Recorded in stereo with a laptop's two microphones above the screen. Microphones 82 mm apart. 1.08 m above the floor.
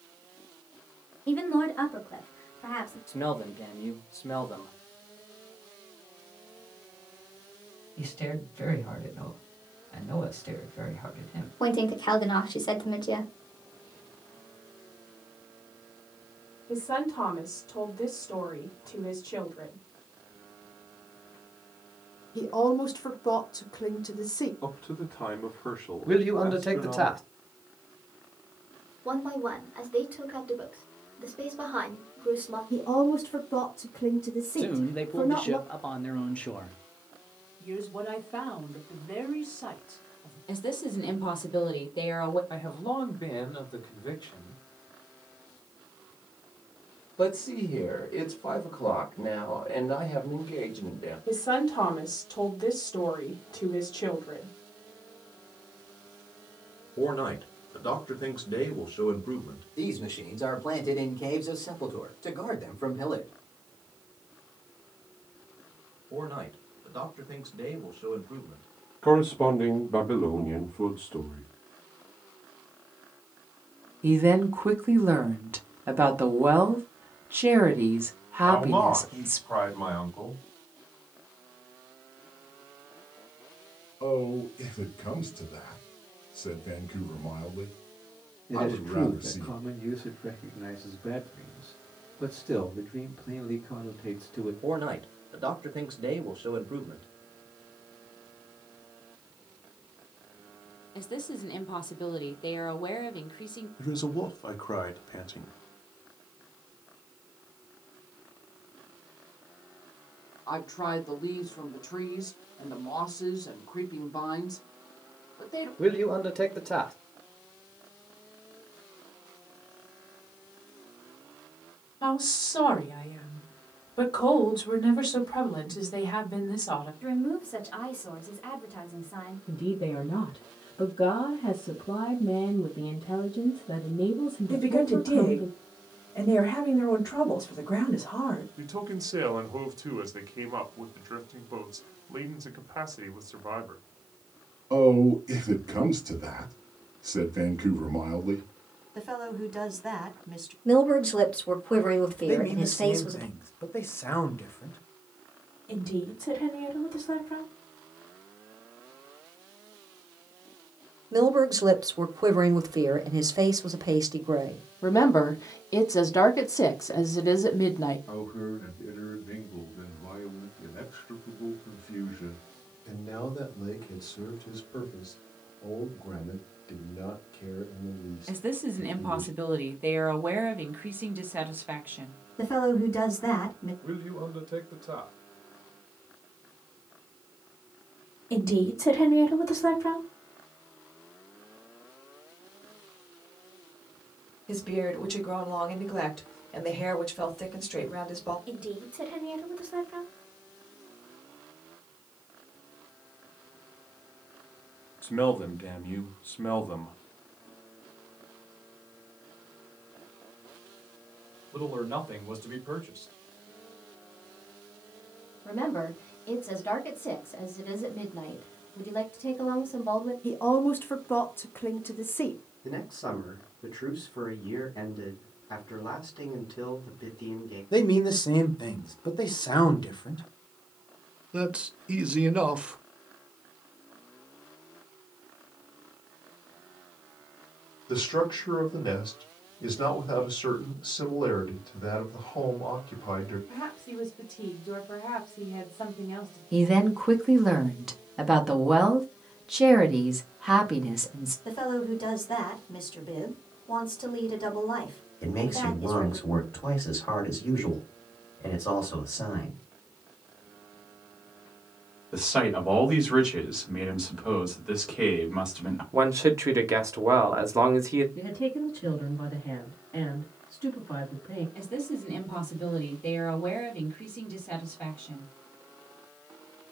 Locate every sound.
1.3 s a woman speaking: 15° left (ahead or behind), 0.6 m; by 3.0 s 30° left (ahead or behind), 1.9 m
3.1 s a man speaking: 35° left (ahead or behind), 0.7 m
8.0 s a man speaking: 30° left (ahead or behind), 1.7 m
11.6 s a woman speaking: 60° left (ahead or behind), 0.8 m
16.7 s a woman speaking: 45° left (ahead or behind), 1.6 m
22.4 s a woman speaking: 50° left (ahead or behind), 0.6 m
24.6 s a man speaking: 20° left (ahead or behind), 1.5 m
26.1 s a man speaking: centre (ahead or behind), 0.8 m
29.1 s a woman speaking: 20° right (ahead or behind), 1.0 m
32.7 s a woman speaking: 30° left (ahead or behind), 0.9 m
34.6 s a man speaking: 15° left (ahead or behind), 0.5 m
37.6 s a woman speaking: 20° left (ahead or behind), 1.4 m
40.5 s a woman speaking: 70° left (ahead or behind), 1.1 m
42.5 s a man speaking: 60° left (ahead or behind), 0.9 m
47.2 s a woman speaking: 70° left (ahead or behind), 1.1 m
51.3 s a woman speaking: 55° left (ahead or behind), 1.3 m
57.0 s a man speaking: 65° left (ahead or behind), 1.6 m
59.8 s a man speaking: 45° left (ahead or behind), 1.5 m
66.1 s a man speaking: 50° right (ahead or behind), 1.2 m
69.0 s a man speaking: 20° left (ahead or behind), 0.7 m
74.0 s a woman speaking: 30° right (ahead or behind), 0.6 m
78.4 s a man speaking: 35° left (ahead or behind), 1.7 m
84.0 s a man speaking: 80° left, 1.6 m
88.5 s a man speaking: 15° left (ahead or behind), 1.5 m
94.6 s a man speaking: 60° right (ahead or behind), 0.6 m
101.0 s a woman speaking: 70° left (ahead or behind), 0.6 m
103.8 s a man speaking: 55° left (ahead or behind), 0.5 m
110.5 s a woman speaking: 50° left (ahead or behind), 0.9 m
115.8 s a man speaking: 5° left (ahead or behind), 0.6 m
122.0 s a woman speaking: 60° left (ahead or behind), 1.5 m
127.0 s a woman speaking: 20° left (ahead or behind), 1.1 m
129.5 s a woman speaking: 80° left, 1.0 m
134.5 s a woman speaking: 45° left (ahead or behind), 1.1 m
138.6 s a man speaking: 50° right (ahead or behind), 0.6 m
144.7 s a man speaking: 50° right (ahead or behind), 1.0 m
148.9 s a woman speaking: 5° right (ahead or behind), 0.9 m
150.7 s a woman speaking: 10° left (ahead or behind), 0.9 m
152.3 s a man speaking: 30° left (ahead or behind), 0.7 m
155.7 s a woman speaking: 45° left (ahead or behind), 1.7 m
161.1 s a woman speaking: 45° right (ahead or behind), 0.6 m
164.8 s a woman speaking: 45° left (ahead or behind), 0.5 m
168.1 s a man speaking: 45° left (ahead or behind), 0.8 m
172.8 s a man speaking: 50° left (ahead or behind), 1.4 m
178.3 s a woman speaking: 25° right (ahead or behind), 0.6 m
182.4 s a woman speaking: 30° left (ahead or behind), 1.9 m
183.8 s a man speaking: 55° right (ahead or behind), 0.7 m
188.3 s a woman speaking: 35° left (ahead or behind), 1.4 m
194.5 s a woman speaking: 5° left (ahead or behind), 1.2 m
198.5 s a woman speaking: 15° right (ahead or behind), 1.0 m
205.0 s a man speaking: 25° left (ahead or behind), 0.7 m
211.5 s a man speaking: 35° right (ahead or behind), 1.1 m
215.4 s a woman speaking: 25° left (ahead or behind), 0.9 m
220.2 s a woman speaking: 25° left (ahead or behind), 0.5 m
222.6 s a man speaking: 60° left (ahead or behind), 1.5 m
227.7 s a man speaking: 65° left (ahead or behind), 0.6 m
231.3 s a man speaking: 15° right (ahead or behind), 0.6 m
237.9 s a man speaking: 70° left (ahead or behind), 1.4 m
243.5 s a woman speaking: 65° left (ahead or behind), 1.3 m
246.5 s a woman speaking: 5° right (ahead or behind), 0.6 m
251.4 s a woman speaking: 80° left, 1.5 m
255.2 s a man speaking: 35° left (ahead or behind), 1.6 m
262.1 s a man speaking: 10° right (ahead or behind), 1.0 m
265.9 s a man speaking: 40° right (ahead or behind), 0.6 m
268.1 s a woman speaking: 35° left (ahead or behind), 2.0 m
271.6 s a woman speaking: 25° left (ahead or behind), 1.5 m